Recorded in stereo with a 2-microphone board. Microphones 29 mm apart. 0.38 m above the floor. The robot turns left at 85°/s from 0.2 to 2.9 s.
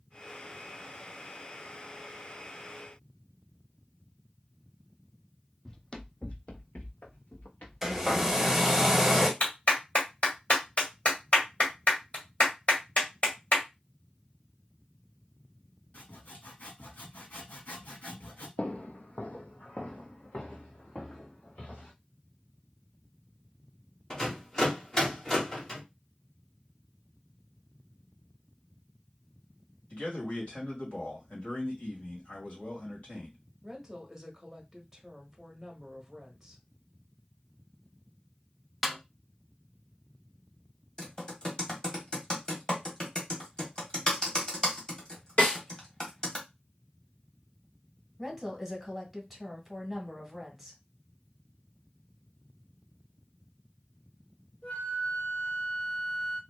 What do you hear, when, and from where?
5.7 s running footsteps: 20° left (ahead or behind), 0.5 m; by 8.7 s 75° left (ahead or behind), 1.8 m
7.8 s a hair dryer: 5° right (ahead or behind), 0.9 m
9.4 s a clap: 50° left (ahead or behind), 1.9 m
15.9 s sawing: 60° left (ahead or behind), 1.4 m
18.6 s footsteps: 55° left (ahead or behind), 0.6 m
24.1 s a rattle: 20° left (ahead or behind), 1.4 m
29.9 s a man speaking: 50° left (ahead or behind), 2 m
33.6 s a woman speaking: 10° right (ahead or behind), 1.1 m
38.8 s a snare drum: centre (ahead or behind), 0.5 m
41.0 s typing on a keyboard: 30° left (ahead or behind), 1.5 m
45.4 s a snare drum: 65° left (ahead or behind), 1.4 m
48.2 s a woman speaking: centre (ahead or behind), 1.7 m
54.6 s a flute: 85° left, 1.1 m